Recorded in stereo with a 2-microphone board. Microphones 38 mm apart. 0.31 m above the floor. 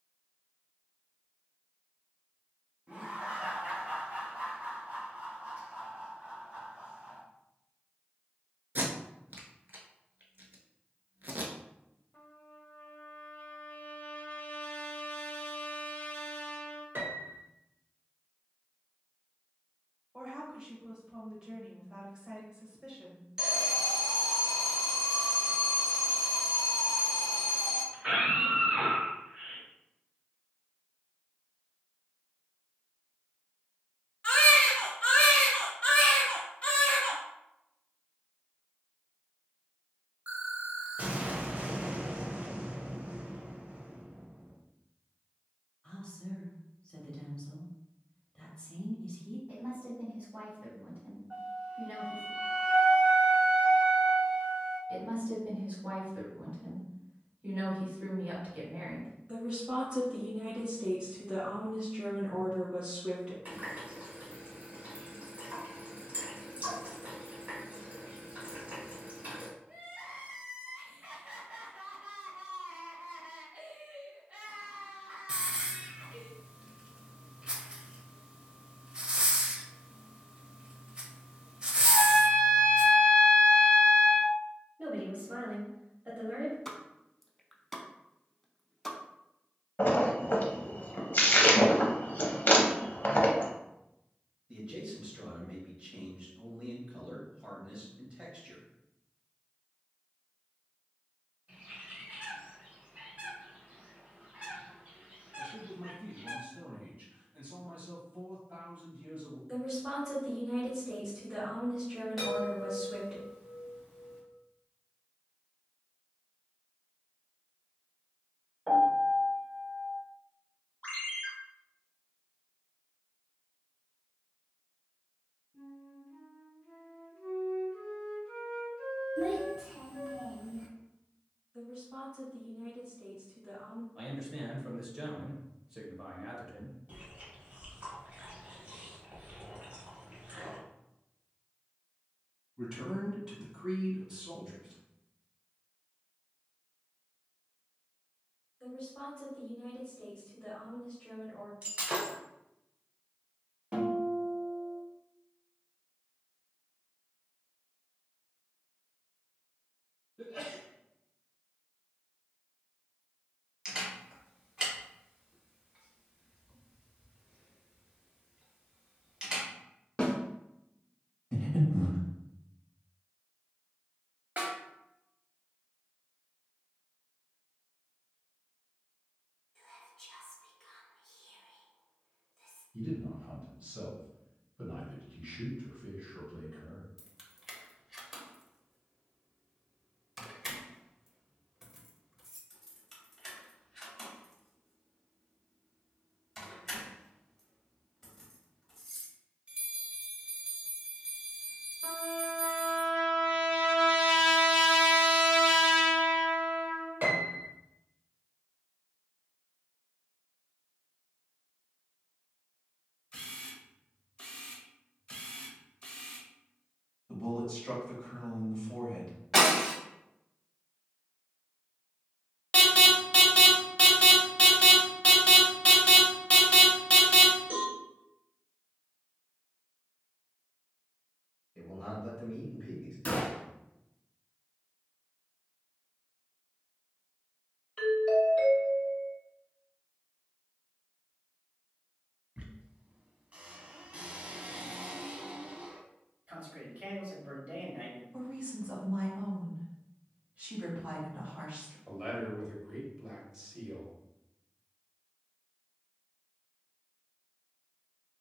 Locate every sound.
2.9 s laughter: 30° right (ahead or behind), 1.5 m
8.8 s tape being pulled: 60° right (ahead or behind), 0.6 m
12.1 s a trumpet: 50° left (ahead or behind), 0.5 m
16.9 s a piano: 70° right (ahead or behind), 0.6 m
20.1 s a woman speaking: 25° right (ahead or behind), 0.9 m
23.4 s an alarm: 20° right (ahead or behind), 1.0 m
27.9 s a scream: 25° right (ahead or behind), 1.9 m
34.2 s a baby crying: 35° left (ahead or behind), 0.9 m
40.3 s an explosion: 45° right (ahead or behind), 0.5 m
45.8 s a woman speaking: 30° left (ahead or behind), 1.1 m
49.5 s a woman speaking: 40° right (ahead or behind), 1.8 m
51.3 s a flute: 35° right (ahead or behind), 1.2 m
54.9 s a woman speaking: 45° right (ahead or behind), 1.5 m
59.3 s a woman speaking: 25° right (ahead or behind), 1.3 m
63.5 s a running tap: 45° right (ahead or behind), 1.6 m
69.7 s crying: 35° right (ahead or behind), 1.0 m
75.3 s a hiss: 25° right (ahead or behind), 0.6 m
81.8 s a trumpet: 30° left (ahead or behind), 0.7 m
84.8 s a woman speaking: 40° right (ahead or behind), 1.4 m
86.7 s a pop: 5° left (ahead or behind), 0.5 m
89.8 s a splash: 55° left (ahead or behind), 0.5 m
94.5 s a man speaking: 30° right (ahead or behind), 1.3 m
101.5 s a bird: 45° right (ahead or behind), 1.8 m
105.3 s a man speaking: 45° right (ahead or behind), 1.7 m
109.5 s a woman speaking: 10° right (ahead or behind), 1.3 m
112.2 s a chime: 10° right (ahead or behind), 1.4 m
118.7 s a piano: 5° right (ahead or behind), 1.3 m
120.8 s a ringtone: 50° left (ahead or behind), 1.2 m
125.5 s a flute: 30° left (ahead or behind), 1.9 m
129.2 s a child speaking: 15° right (ahead or behind), 0.7 m
131.5 s a woman speaking: 15° right (ahead or behind), 2.0 m
133.9 s a man speaking: 15° right (ahead or behind), 0.9 m
136.9 s chewing: 40° right (ahead or behind), 1.3 m
142.6 s a man speaking: 20° right (ahead or behind), 1.7 m
148.6 s a woman speaking: 30° left (ahead or behind), 1.1 m
151.6 s breaking glass: 40° right (ahead or behind), 1.7 m
153.7 s a guitar: 35° right (ahead or behind), 1.5 m
160.2 s a sneeze: 15° right (ahead or behind), 1.1 m
163.7 s a camera shutter: 25° right (ahead or behind), 1.3 m
170.0 s a snare drum: 30° left (ahead or behind), 0.9 m
171.3 s breathing: 20° left (ahead or behind), 1.7 m
174.4 s a snare drum: 50° right (ahead or behind), 1.2 m
179.6 s whispering: 10° left (ahead or behind), 1.3 m
182.7 s a man speaking: 40° right (ahead or behind), 1.9 m
187.0 s keys jangling: 10° right (ahead or behind), 0.5 m
192.5 s keys jangling: 10° left (ahead or behind), 0.8 m
199.5 s a bell: 30° right (ahead or behind), 1.0 m
201.8 s a trumpet: 20° right (ahead or behind), 0.9 m
207.0 s a piano: 60° right (ahead or behind), 0.9 m
213.1 s a camera shutter: 30° left (ahead or behind), 0.6 m
217.1 s a man speaking: 20° left (ahead or behind), 1.7 m
219.3 s breaking glass: centre (ahead or behind), 1.0 m
222.5 s an alarm: 35° left (ahead or behind), 0.8 m
227.5 s a cowbell: 45° right (ahead or behind), 1.2 m
231.6 s a man speaking: 15° left (ahead or behind), 1.4 m
233.1 s a gunshot: 50° left (ahead or behind), 0.5 m
237.8 s a doorbell: 20° left (ahead or behind), 1.8 m
242.4 s a squeak: 40° right (ahead or behind), 0.5 m
246.3 s a man speaking: 40° right (ahead or behind), 1.4 m
248.1 s a woman speaking: 40° right (ahead or behind), 1.8 m
251.9 s a man speaking: 10° right (ahead or behind), 1.0 m